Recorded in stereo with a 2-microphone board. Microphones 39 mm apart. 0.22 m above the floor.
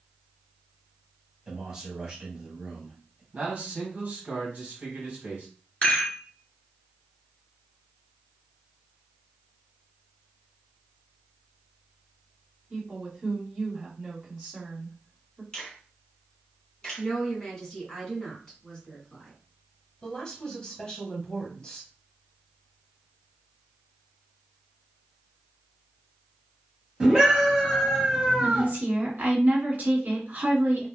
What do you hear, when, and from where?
1.5 s a man speaking: 15° right (ahead or behind), 1.0 m
3.3 s a man speaking: 30° right (ahead or behind), 1.8 m
5.8 s a rattle: 25° left (ahead or behind), 2 m
12.7 s a woman speaking: 15° right (ahead or behind), 1.8 m
15.5 s a finger snap: 15° left (ahead or behind), 1.6 m
17.0 s a woman speaking: 10° left (ahead or behind), 1.9 m
20.0 s a woman speaking: 20° left (ahead or behind), 1.2 m
27.0 s a scream: 15° right (ahead or behind), 1.6 m
28.4 s a woman speaking: 40° right (ahead or behind), 1.7 m